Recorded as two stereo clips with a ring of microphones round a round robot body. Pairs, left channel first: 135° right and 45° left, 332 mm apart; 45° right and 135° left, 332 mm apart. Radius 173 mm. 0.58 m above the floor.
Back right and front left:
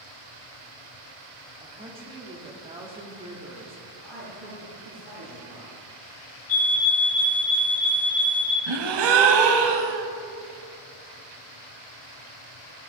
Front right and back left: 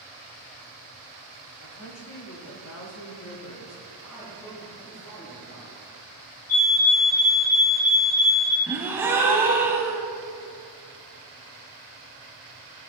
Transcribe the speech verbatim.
A country with a thousand rivers, I hope you find it.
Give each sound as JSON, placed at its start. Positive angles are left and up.
{"t": 1.6, "sound": "a woman speaking", "azimuth_deg": -25, "distance_m": 1.5}
{"t": 3.9, "sound": "a man speaking", "azimuth_deg": 30, "distance_m": 3.5}
{"t": 6.5, "sound": "a fire alarm", "azimuth_deg": -85, "distance_m": 2.5}
{"t": 8.7, "sound": "a gasp", "azimuth_deg": 50, "distance_m": 0.7}